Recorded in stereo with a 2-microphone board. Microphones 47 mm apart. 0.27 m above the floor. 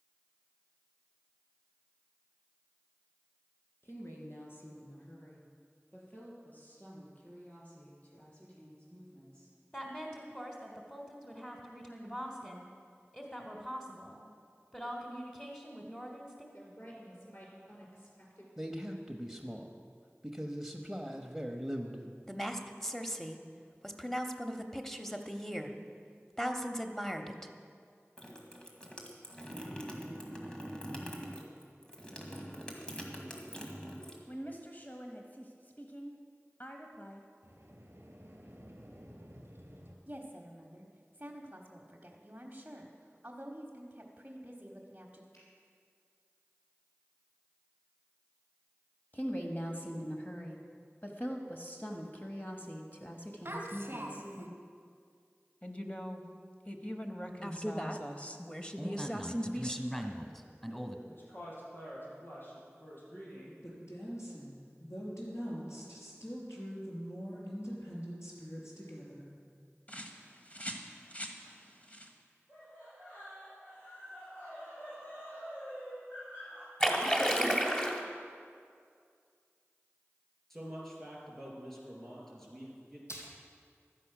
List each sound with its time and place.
3.8 s a woman speaking: 60° left (ahead or behind), 3 m; by 9.5 s 25° left (ahead or behind), 9.5 m
9.7 s a woman speaking: 20° left (ahead or behind), 1.4 m
16.5 s a woman speaking: 55° left (ahead or behind), 5.5 m
18.6 s a man speaking: 5° right (ahead or behind), 1.0 m
22.3 s a woman speaking: 5° left (ahead or behind), 1.0 m
28.2 s dripping: 15° left (ahead or behind), 2.0 m
34.3 s a woman speaking: 40° left (ahead or behind), 1.2 m
37.4 s a sliding door: 50° right (ahead or behind), 2 m
40.1 s a woman speaking: 30° right (ahead or behind), 1.3 m
45.3 s a finger snap: 75° left (ahead or behind), 6 m
49.1 s a woman speaking: 40° left (ahead or behind), 1.3 m
53.5 s a child speaking: 45° right (ahead or behind), 1.6 m
55.6 s a woman speaking: 25° left (ahead or behind), 1.2 m
57.4 s a woman speaking: 15° left (ahead or behind), 0.9 m
58.8 s a man speaking: 5° left (ahead or behind), 1.4 m
61.1 s a woman speaking: 50° left (ahead or behind), 7.5 m
63.6 s a woman speaking: 75° left (ahead or behind), 5 m
69.9 s a bird: 30° left (ahead or behind), 1.4 m
72.5 s laughter: 55° left (ahead or behind), 6.5 m
76.8 s a splash: 15° left (ahead or behind), 1.8 m
80.5 s a man speaking: 5° left (ahead or behind), 4.5 m
83.1 s a splash: 90° left, 2.5 m